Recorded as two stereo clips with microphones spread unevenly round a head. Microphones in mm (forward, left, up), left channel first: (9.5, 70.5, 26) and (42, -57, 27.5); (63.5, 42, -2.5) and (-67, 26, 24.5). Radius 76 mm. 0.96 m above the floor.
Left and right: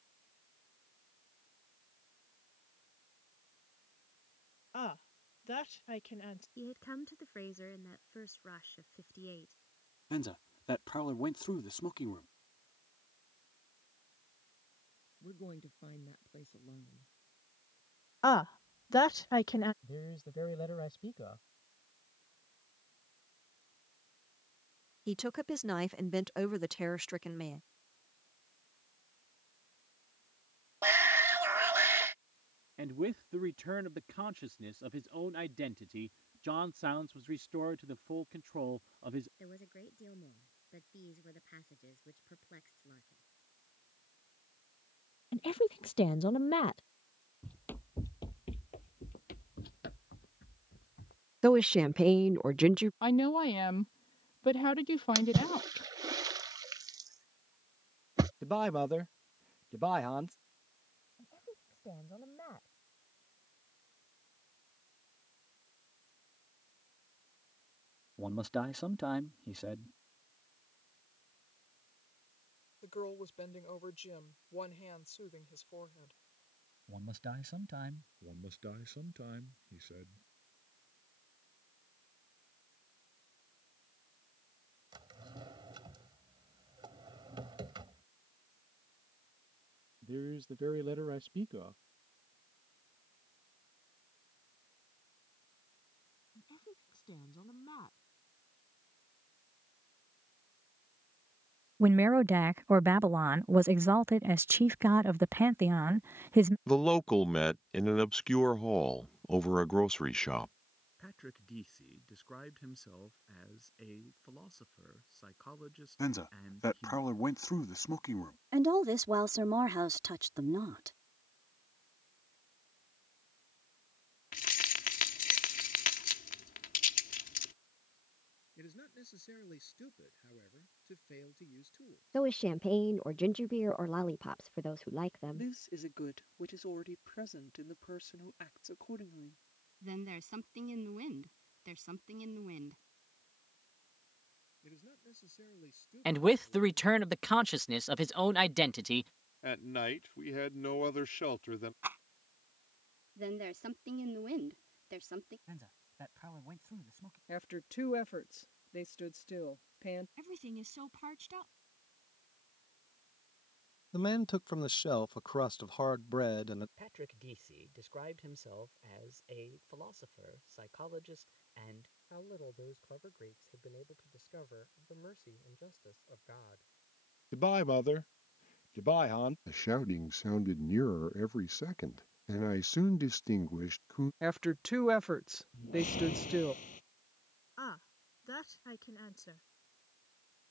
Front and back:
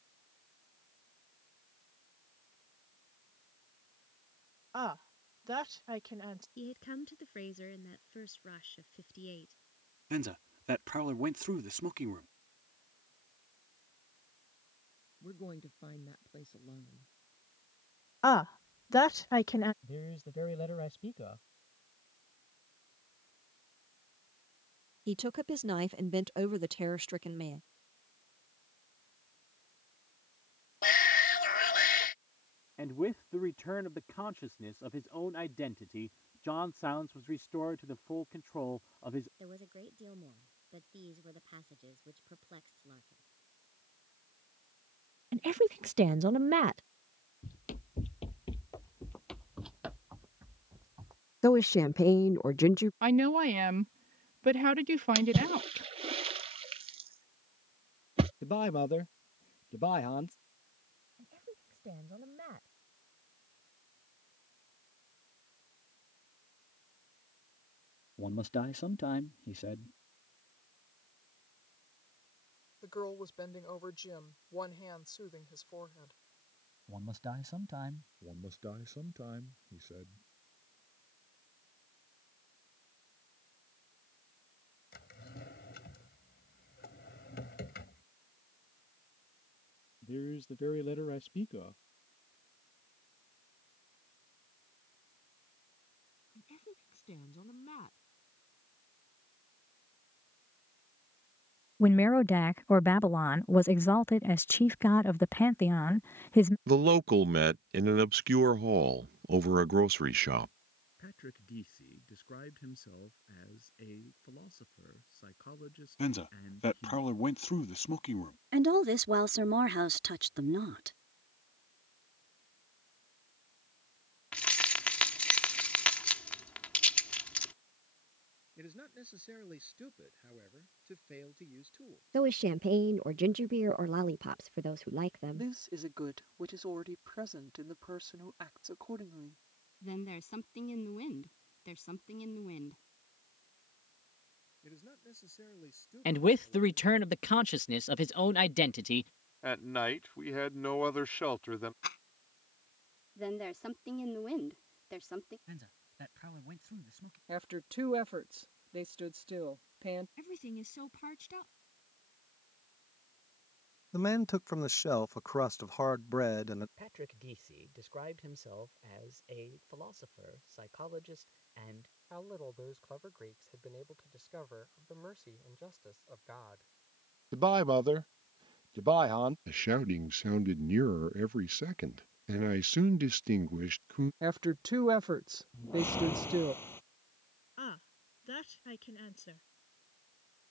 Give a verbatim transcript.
Ah, that I can answer. He had come to the Fraser in that first rush of fifty-eight. Venza, that prowler went through the smoking room. We're going to find that place alone. Ah, that I can answer. There's the very letter I speak of. He took up his knife and bent over the terror-stricken man. And with the return of the consciousness of his own identity, John Silence was restored to the full control of his... There was a great deal more, but these were the passages which perplexed Larkin. And everything stands on a mat. So is champagne or ginger. I know I am, but how did you find it out? Goodbye, Mother. Goodbye, Hans. And everything stands on a mat. One must die sometime, he said. The girl was bending over Jim, one hand soothing his forehead. One must die sometime. One must die sometime, he said. There's the very letter I speak of. And everything stands on a mat. When Merodach, or Babylon, was exalted as chief god of the pantheon, his... The local met in an obscure hall over a grocery shop. Patrick Deasy described himself as a philosopher, psychologist, Venza, and... that prowler went through the smoking room. And all this while Sir Marhaus touched them not. It is not necessarily stupid, however, to fail to use tools. So is champagne or ginger beer or lollipops for those who like them. This is a good which is already present in the person who acts accordingly. Then there's something in the wind. There's something in the wind. It is not necessarily stupid. And with the return of the consciousness of his own identity... At night, we had no other shelter than... Then there's something in the wind. There's something... Venza, that prowler went through the smoking... After two efforts, they stood still, pant... Everything is so parched up. The man took from the shelf a crust of hard bread and a... Patrick Deasy described himself as a philosopher, psychologist, and... How little those clever Greeks had been able to discover of the mercy and justice of God. Goodbye, Mother. Goodbye, Hans. The shouting sounded nearer every second, and I soon distinguished... After two efforts, they stood still. Ah, that I can answer.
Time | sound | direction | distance
4.7 | a woman speaking | 125° left | ?
6.6 | a woman speaking | 35° left | ?
10.1 | a man speaking | 165° left | ?
15.2 | a woman speaking | 60° left | ?
18.2 | a woman speaking | 50° left | ?
19.8 | a man speaking | 50° left | ?
25.1 | a woman speaking | 160° right | ?
30.8 | a shout | 5° right | ?
32.8 | a man speaking | 70° right | ?
39.4 | a woman speaking | 135° left | ?
45.3 | a woman speaking | 155° left | ?
47.4 | running footsteps | 20° left | ?
51.4 | a woman speaking | 5° left | ?
53.0 | a woman speaking | 160° left | ?
55.1 | a splash | 125° right | ?
58.4 | a man speaking | 10° left | ?
61.2 | a woman speaking | straight behind | ?
68.2 | a man speaking | 15° left | ?
72.8 | a woman speaking | 65° left | ?
76.9 | a man speaking | 105° right | ?
78.2 | a man speaking | 105° right | ?
84.9 | a drawer | 20° right | ?
90.0 | a man speaking | 25° right | ?
96.3 | a woman speaking | 50° left | ?
101.8 | a woman speaking | 20° right | ?
106.7 | a man speaking | 170° right | ?
111.0 | a man speaking | 15° left | ?
116.0 | a man speaking | 40° left | ?
118.5 | a woman speaking | 145° right | ?
124.3 | keys jangling | 85° left | ?
128.6 | a man speaking | 105° left | ?
132.1 | a woman speaking | 175° right | ?
135.3 | a woman speaking | 125° left | ?
139.8 | a woman speaking | 45° right | ?
144.6 | a man speaking | 75° left | ?
146.1 | a man speaking | 15° left | ?
149.4 | a man speaking | 85° left | ?
151.8 | a rattle | straight ahead | ?
153.2 | a woman speaking | 80° right | ?
155.5 | a man speaking | 150° right | ?
157.3 | a woman speaking | 135° left | ?
160.2 | a woman speaking | 35° right | ?
163.9 | a man speaking | 60° left | ?
166.8 | a man speaking | 120° right | ?
172.1 | a man speaking | 100° left | ?
177.3 | a man speaking | 130° left | ?
179.5 | a man speaking | 170° left | ?
184.2 | a woman speaking | 155° right | ?
185.5 | a whoosh | 80° left | ?
187.6 | a woman speaking | 40° left | ?